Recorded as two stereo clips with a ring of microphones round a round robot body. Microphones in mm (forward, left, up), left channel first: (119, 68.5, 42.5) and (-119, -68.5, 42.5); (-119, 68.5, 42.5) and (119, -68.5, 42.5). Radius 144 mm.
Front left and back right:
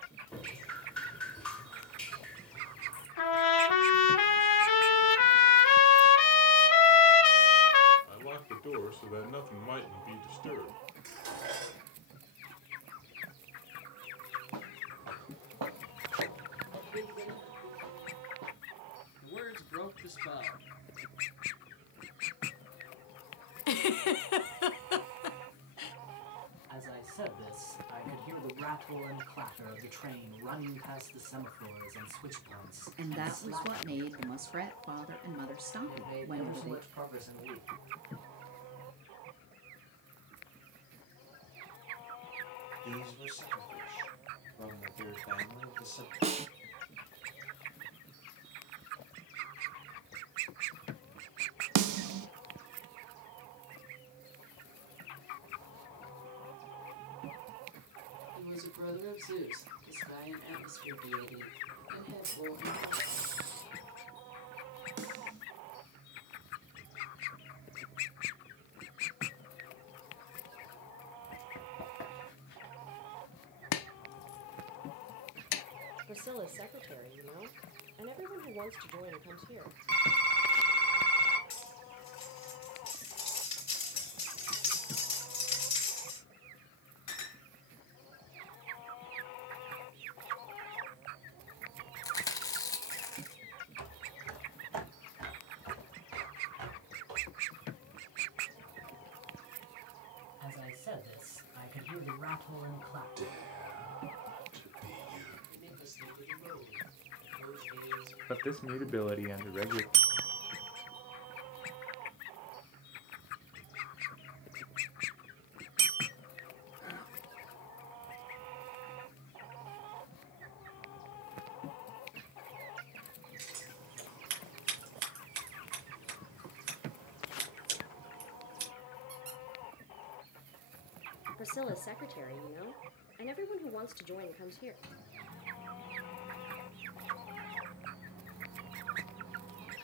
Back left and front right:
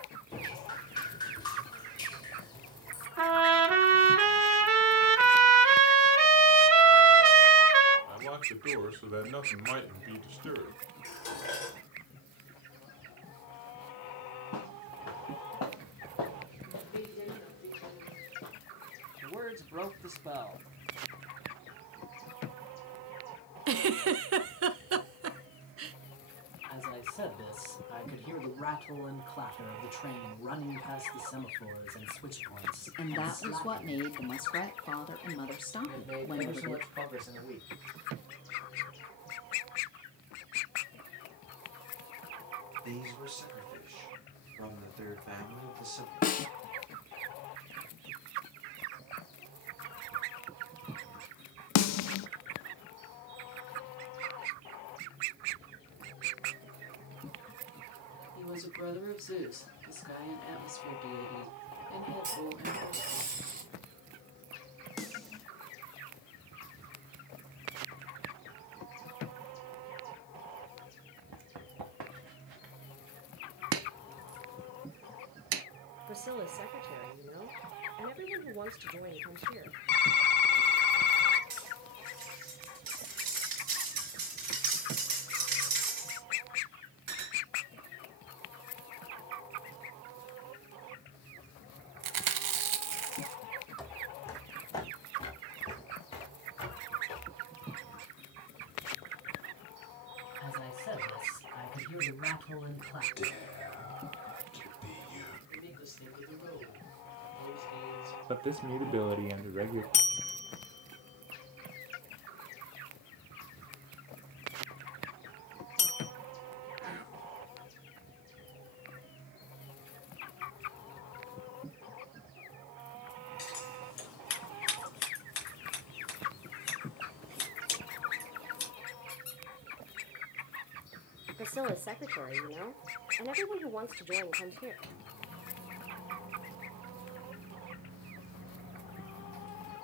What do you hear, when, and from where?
0.3 s dripping: 110° left, 1.1 m
3.2 s a trumpet: 10° left, 1.1 m
8.1 s a man speaking: 25° right, 1.8 m
11.0 s dishes clattering: 145° right, 5.5 m
14.5 s footsteps: 175° right, 5 m; by 18.6 s 145° right, 3.5 m
19.2 s a man speaking: 45° left, 1.3 m
23.7 s a giggle: 10° left, 0.6 m
26.7 s a man speaking: 140° right, 4 m
33.0 s a woman speaking: 155° right, 0.8 m
35.9 s a man speaking: 120° right, 3 m
42.8 s a man speaking: 35° right, 3 m
46.2 s a snare drum: 165° left, 0.8 m
51.8 s a snare drum: 175° right, 0.5 m
58.4 s a woman speaking: 165° right, 5 m
62.2 s a clunk: 95° right, 1.7 m
65.0 s a snare drum: 120° right, 1.7 m
71.3 s running footsteps: 15° right, 1.4 m; by 72.7 s 25° right, 2.5 m
73.7 s chopping: 10° left, 0.7 m
76.1 s a woman speaking: 80° right, 1.3 m
79.9 s typing on a keyboard: 170° left, 1.0 m
81.5 s cutlery clinking: 40° right, 4.5 m
87.1 s a clink: straight ahead, 3 m
92.0 s chewing: 50° right, 0.8 m
93.8 s footsteps: 120° right, 1.0 m; by 97.4 s 140° right, 4 m
100.4 s a man speaking: 170° right, 5 m
103.2 s whispering: 140° right, 4.5 m
105.5 s a woman speaking: 155° right, 5.5 m
108.3 s a man speaking: 45° right, 0.7 m
109.9 s a bell: 145° right, 1.6 m
116.8 s whispering: 40° right, 0.8 m
123.4 s scissors: 165° right, 4.5 m
129.1 s a squeak: straight behind, 1.9 m
131.4 s a woman speaking: 50° left, 0.9 m
134.8 s a microwave: 70° right, 3 m